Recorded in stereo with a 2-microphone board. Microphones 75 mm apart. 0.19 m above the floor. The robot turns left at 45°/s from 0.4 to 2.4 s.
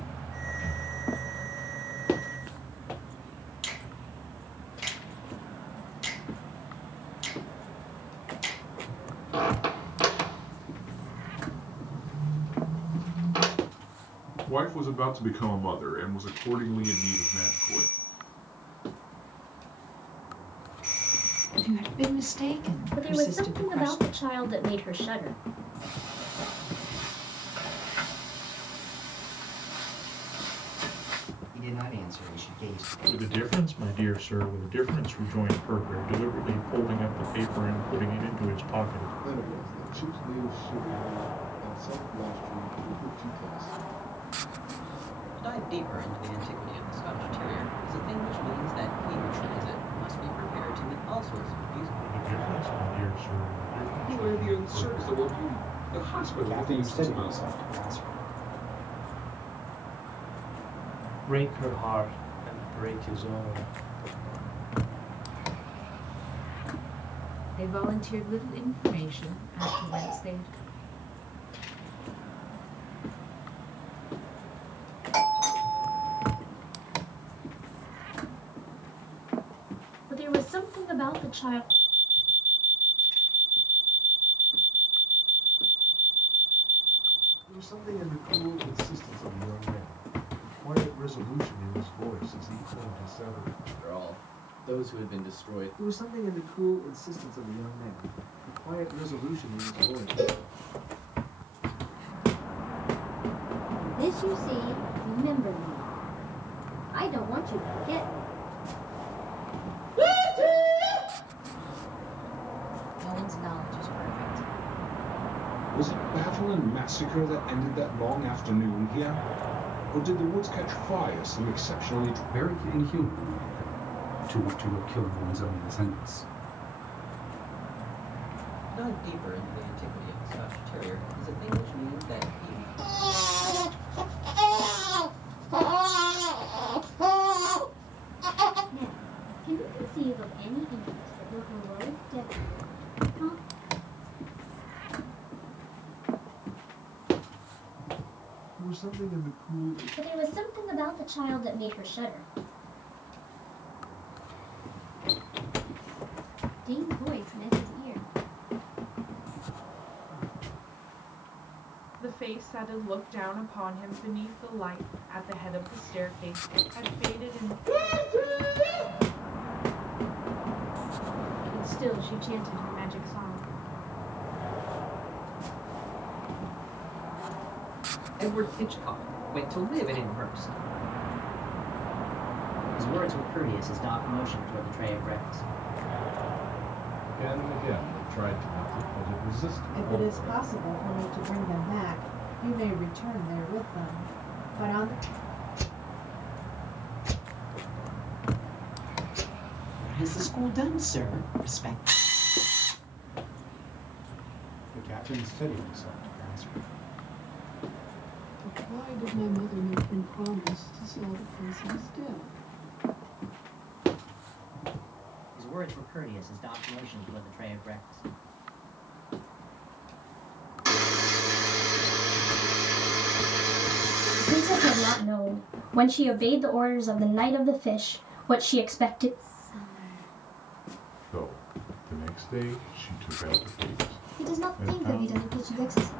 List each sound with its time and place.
0.6 s breathing: 15° right (ahead or behind), 0.7 m; by 0.9 s 25° right (ahead or behind), 0.7 m
3.6 s a finger snap: centre (ahead or behind), 0.8 m
9.3 s a squeak: 75° right (ahead or behind), 2.5 m
14.5 s a man speaking: 30° left (ahead or behind), 1.3 m
16.8 s a doorbell: 10° right (ahead or behind), 1.8 m
21.6 s a woman speaking: centre (ahead or behind), 1.0 m
23.0 s a woman speaking: 15° right (ahead or behind), 1.1 m
25.8 s frying: 85° right, 1.8 m
31.5 s a man speaking: 35° right (ahead or behind), 1.6 m
33.1 s a man speaking: centre (ahead or behind), 1.0 m
39.2 s a man speaking: 55° right (ahead or behind), 2.5 m
45.4 s a man speaking: 5° right (ahead or behind), 1.2 m
52.0 s a man speaking: 15° right (ahead or behind), 1.5 m
54.1 s a man speaking: 25° right (ahead or behind), 1.8 m
56.4 s a man speaking: 60° right (ahead or behind), 2 m
61.3 s a man speaking: 5° right (ahead or behind), 1.1 m
67.6 s a woman speaking: 5° left (ahead or behind), 1.5 m
69.6 s a cough: 55° right (ahead or behind), 3 m
75.1 s a doorbell: 55° right (ahead or behind), 2.5 m
80.1 s a woman speaking: 15° left (ahead or behind), 1.0 m
81.7 s an alarm: 35° right (ahead or behind), 1.6 m
87.5 s a man speaking: 5° right (ahead or behind), 1.3 m
93.6 s a man speaking: 60° right (ahead or behind), 2 m
95.8 s a man speaking: 50° right (ahead or behind), 2.5 m
100.2 s a cowbell: 55° right (ahead or behind), 2.5 m
103.8 s a woman speaking: 65° right (ahead or behind), 3 m
110.0 s a scream: 65° right (ahead or behind), 2.5 m
113.0 s a woman speaking: 5° left (ahead or behind), 1.3 m
115.7 s a man speaking: 65° right (ahead or behind), 3 m
122.3 s a man speaking: 25° right (ahead or behind), 2.0 m
128.7 s a man speaking: 50° right (ahead or behind), 2.0 m
132.8 s a baby crying: 70° right (ahead or behind), 1.5 m
138.7 s a woman speaking: 60° right (ahead or behind), 2 m
142.3 s breathing: 40° right (ahead or behind), 2 m
148.6 s a man speaking: 10° right (ahead or behind), 1.5 m
150.0 s a woman speaking: 60° right (ahead or behind), 3.5 m
156.7 s a woman speaking: 50° right (ahead or behind), 2.0 m
162.0 s a woman speaking: 20° right (ahead or behind), 1.0 m
167.7 s a scream: 40° right (ahead or behind), 2 m
171.5 s a woman speaking: 25° right (ahead or behind), 1.2 m
178.2 s a man speaking: 15° right (ahead or behind), 1.8 m
182.8 s a man speaking: 55° right (ahead or behind), 1.9 m
187.1 s a man speaking: 65° right (ahead or behind), 3.5 m
189.7 s a woman speaking: 70° right (ahead or behind), 3 m
195.0 s a whoosh: 40° right (ahead or behind), 0.9 m
199.8 s a woman speaking: centre (ahead or behind), 1.0 m
201.9 s a drill: 30° right (ahead or behind), 0.5 m
204.7 s a man speaking: 10° left (ahead or behind), 1.3 m
208.4 s a woman speaking: 10° right (ahead or behind), 1.5 m
215.3 s a man speaking: 20° right (ahead or behind), 1.2 m
220.7 s a buzzer: 45° right (ahead or behind), 2 m
224.2 s a woman speaking: 55° right (ahead or behind), 2.5 m
229.2 s whispering: 25° right (ahead or behind), 1.2 m
231.1 s a man speaking: 20° left (ahead or behind), 1.2 m
234.2 s a woman speaking: 50° right (ahead or behind), 2.5 m